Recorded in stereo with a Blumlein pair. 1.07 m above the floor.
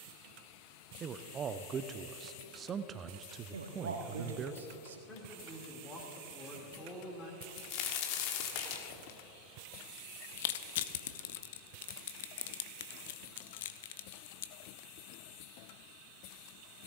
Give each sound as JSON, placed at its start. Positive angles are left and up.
{"t": 1.0, "sound": "a man speaking", "azimuth_deg": -25, "distance_m": 0.5}
{"t": 3.5, "sound": "a man speaking", "azimuth_deg": -60, "distance_m": 2.0}
{"t": 5.1, "sound": "a man speaking", "azimuth_deg": 15, "distance_m": 3.0}
{"t": 7.4, "sound": "a crack", "azimuth_deg": 45, "distance_m": 1.4}
{"t": 10.4, "sound": "crushing", "azimuth_deg": 55, "distance_m": 0.7}